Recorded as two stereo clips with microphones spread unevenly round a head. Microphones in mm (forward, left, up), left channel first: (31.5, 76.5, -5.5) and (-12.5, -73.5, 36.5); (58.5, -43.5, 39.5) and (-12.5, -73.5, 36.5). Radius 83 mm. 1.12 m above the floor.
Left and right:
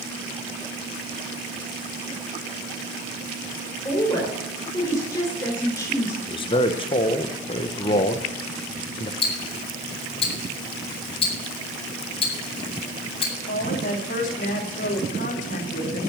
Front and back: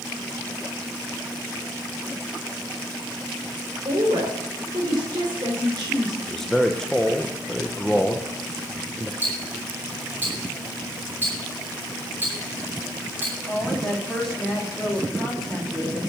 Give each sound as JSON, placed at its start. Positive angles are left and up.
{"t": 3.9, "sound": "a woman speaking", "azimuth_deg": 145, "distance_m": 5.5}
{"t": 6.3, "sound": "a man speaking", "azimuth_deg": 110, "distance_m": 0.9}
{"t": 9.2, "sound": "ticking", "azimuth_deg": 130, "distance_m": 2.5}
{"t": 13.5, "sound": "a woman speaking", "azimuth_deg": 110, "distance_m": 3.0}